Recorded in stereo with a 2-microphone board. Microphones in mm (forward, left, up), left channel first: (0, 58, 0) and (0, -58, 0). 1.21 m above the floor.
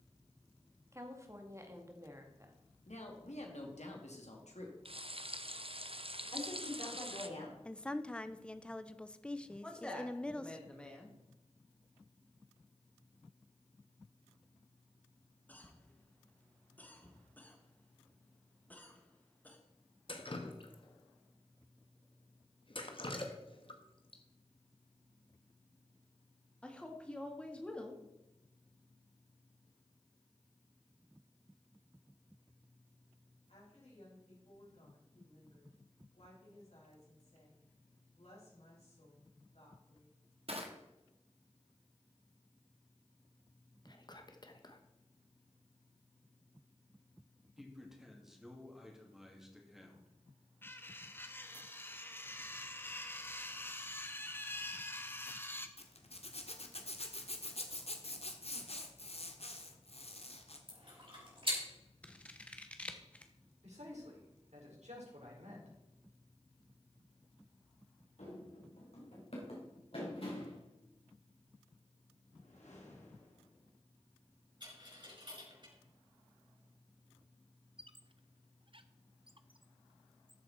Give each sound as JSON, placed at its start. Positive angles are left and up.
{"t": 0.9, "sound": "a woman speaking", "side_deg": -25, "distance_m": 1.9}
{"t": 2.9, "sound": "a man speaking", "side_deg": 80, "distance_m": 2.5}
{"t": 4.8, "sound": "frying", "side_deg": -55, "distance_m": 0.6}
{"t": 6.3, "sound": "a woman speaking", "side_deg": 60, "distance_m": 3.5}
{"t": 7.7, "sound": "a woman speaking", "side_deg": 10, "distance_m": 0.6}
{"t": 9.6, "sound": "a man speaking", "side_deg": 10, "distance_m": 2.0}
{"t": 15.5, "sound": "a cough", "side_deg": 15, "distance_m": 1.5}
{"t": 20.1, "sound": "dripping", "side_deg": 50, "distance_m": 1.3}
{"t": 26.6, "sound": "a woman speaking", "side_deg": 10, "distance_m": 1.6}
{"t": 33.5, "sound": "a woman speaking", "side_deg": 70, "distance_m": 6.0}
{"t": 40.5, "sound": "crushing", "side_deg": -60, "distance_m": 1.8}
{"t": 43.9, "sound": "whispering", "side_deg": 40, "distance_m": 1.3}
{"t": 47.6, "sound": "a man speaking", "side_deg": -5, "distance_m": 2.5}
{"t": 50.6, "sound": "cutlery clinking", "side_deg": 20, "distance_m": 0.9}
{"t": 55.8, "sound": "a zipper", "side_deg": 60, "distance_m": 1.4}
{"t": 60.7, "sound": "chewing", "side_deg": -50, "distance_m": 4.0}
{"t": 62.0, "sound": "scissors", "side_deg": 10, "distance_m": 1.1}
{"t": 63.6, "sound": "a man speaking", "side_deg": -80, "distance_m": 4.5}
{"t": 68.2, "sound": "running footsteps", "side_deg": 70, "distance_m": 3.5}
{"t": 72.3, "sound": "a whoosh", "side_deg": 85, "distance_m": 3.0}
{"t": 74.6, "sound": "a dropped coin", "side_deg": -40, "distance_m": 5.5}
{"t": 77.8, "sound": "a squeak", "side_deg": -50, "distance_m": 0.7}